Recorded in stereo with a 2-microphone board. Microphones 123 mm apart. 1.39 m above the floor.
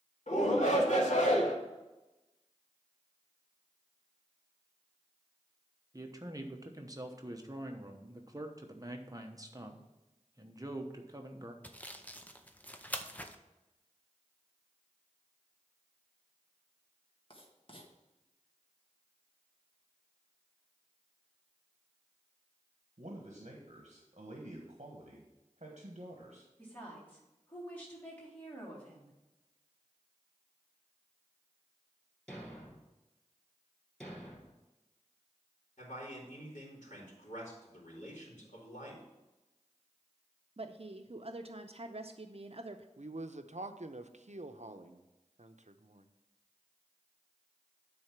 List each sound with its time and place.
0.3 s a shout: 70° left (ahead or behind), 2 m
5.9 s a man speaking: 30° right (ahead or behind), 1.0 m
11.6 s sawing: 15° left (ahead or behind), 0.6 m
17.3 s writing: 45° left (ahead or behind), 1.5 m
23.0 s a man speaking: 65° right (ahead or behind), 1.2 m
26.6 s a woman speaking: 15° left (ahead or behind), 3.5 m
32.3 s a thud: 10° left (ahead or behind), 2.5 m
35.8 s a man speaking: 80° left, 3.5 m
40.6 s a woman speaking: 50° right (ahead or behind), 0.5 m
43.0 s a man speaking: 70° right (ahead or behind), 0.6 m